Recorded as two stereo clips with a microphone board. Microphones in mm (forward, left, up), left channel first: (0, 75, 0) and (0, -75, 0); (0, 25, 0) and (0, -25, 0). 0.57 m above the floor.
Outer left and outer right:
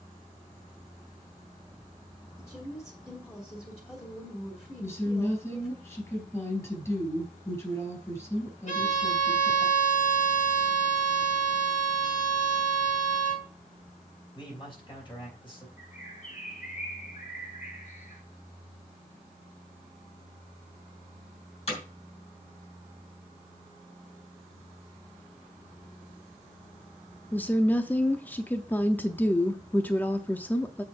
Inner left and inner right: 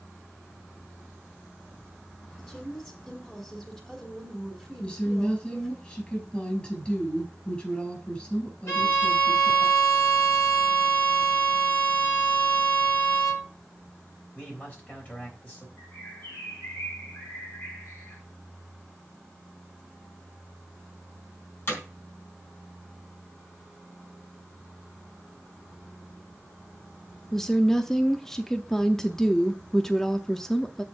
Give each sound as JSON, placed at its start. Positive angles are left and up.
{"t": 2.4, "sound": "a woman speaking", "side_deg": 20, "distance_m": 2.5}
{"t": 4.8, "sound": "a woman speaking", "side_deg": 20, "distance_m": 4.5}
{"t": 8.7, "sound": "a violin", "side_deg": 55, "distance_m": 5.0}
{"t": 14.3, "sound": "a man speaking", "side_deg": 35, "distance_m": 3.5}
{"t": 15.8, "sound": "a bird", "side_deg": 55, "distance_m": 4.0}
{"t": 21.7, "sound": "hammering", "side_deg": 45, "distance_m": 4.0}
{"t": 27.3, "sound": "a woman speaking", "side_deg": 10, "distance_m": 0.6}